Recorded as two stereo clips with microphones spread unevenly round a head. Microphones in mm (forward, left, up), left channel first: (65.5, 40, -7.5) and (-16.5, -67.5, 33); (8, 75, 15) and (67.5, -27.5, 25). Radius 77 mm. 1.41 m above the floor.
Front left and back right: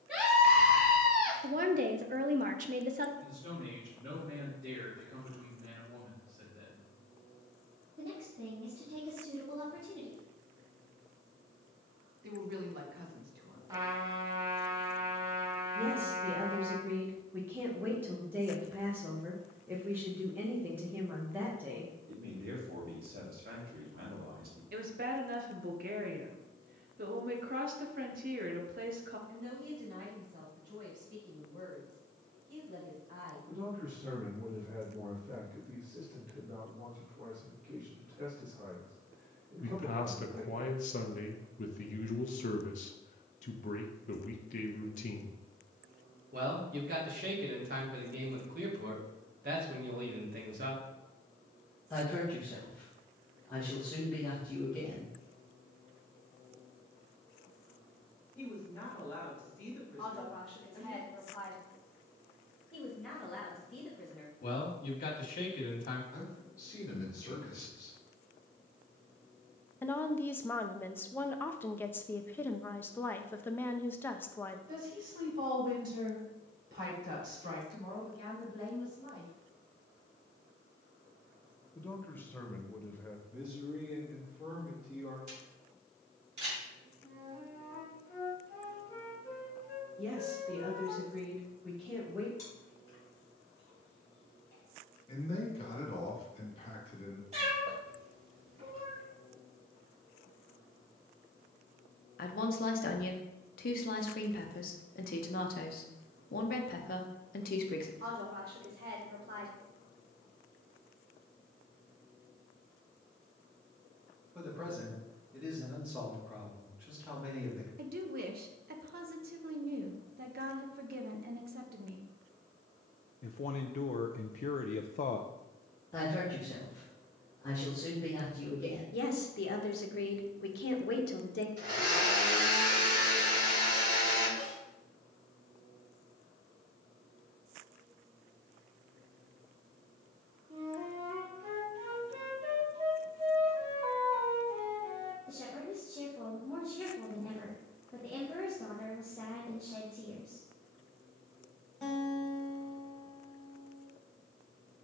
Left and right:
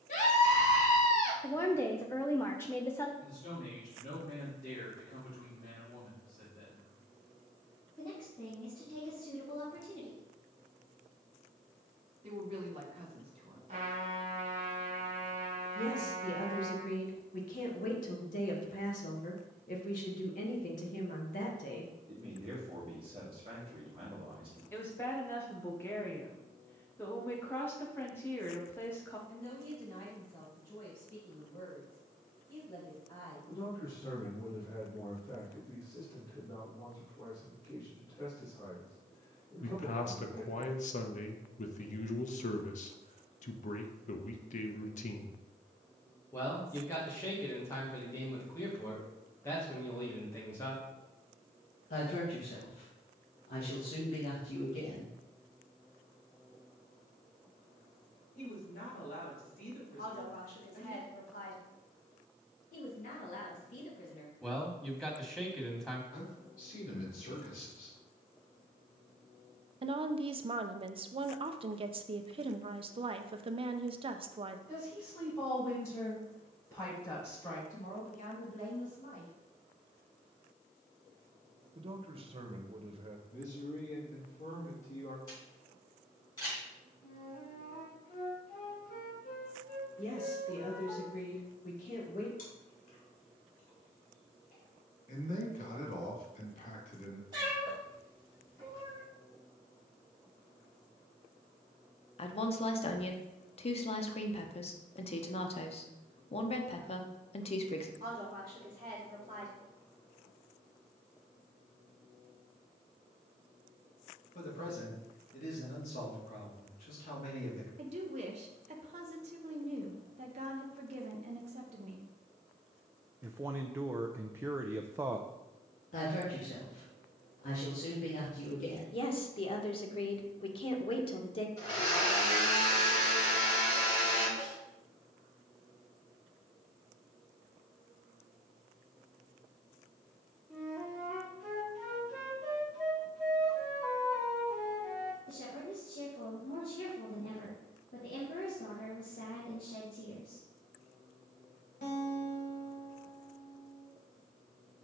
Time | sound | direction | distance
0.1 | a scream | 145° left | 2.5 m
1.4 | a woman speaking | 165° right | 0.6 m
3.2 | a man speaking | 160° left | 3.5 m
8.0 | a woman speaking | 175° right | 3 m
12.2 | a woman speaking | 115° right | 1.5 m
13.7 | a trumpet | 90° right | 2 m
15.8 | a woman speaking | 155° left | 1.2 m
22.1 | a man speaking | 120° right | 2 m
24.7 | a woman speaking | 165° right | 1.1 m
29.3 | a woman speaking | 170° right | 3.5 m
33.5 | a man speaking | 170° right | 2.0 m
39.6 | a man speaking | 100° left | 0.9 m
46.3 | a man speaking | 165° right | 1.8 m
51.9 | a man speaking | 135° left | 1.5 m
58.4 | a woman speaking | 130° left | 3 m
60.0 | a woman speaking | 140° left | 2.5 m
62.7 | a woman speaking | 140° left | 1.7 m
64.4 | a man speaking | 25° left | 1.4 m
66.1 | a man speaking | 125° left | 2.5 m
69.8 | a woman speaking | 15° right | 0.6 m
74.7 | a woman speaking | 165° right | 3.5 m
77.7 | a woman speaking | 110° left | 2.5 m
81.8 | a man speaking | 20° right | 1.2 m
83.3 | a man speaking | 150° left | 3 m
85.3 | a camera shutter | 170° right | 3.5 m
87.0 | a flute | 135° left | 3.5 m
90.0 | a woman speaking | 145° left | 3.5 m
92.4 | chewing | 125° left | 2.5 m
95.1 | a man speaking | 110° left | 2 m
97.3 | a cat meowing | 120° right | 2.5 m
102.2 | a woman speaking | 85° left | 1.0 m
108.0 | a woman speaking | 120° right | 2.5 m
114.3 | a man speaking | 150° left | 2.5 m
117.8 | a woman speaking | 105° right | 0.8 m
123.2 | a man speaking | 10° left | 0.5 m
125.9 | a man speaking | 120° left | 1.6 m
128.9 | a woman speaking | 75° left | 1.1 m
131.6 | a blender | 170° right | 3.5 m
134.4 | a snare drum | 115° right | 2.5 m
140.5 | a flute | 145° right | 1.2 m
145.3 | a woman speaking | 145° left | 1.4 m
151.8 | a guitar | 150° left | 2 m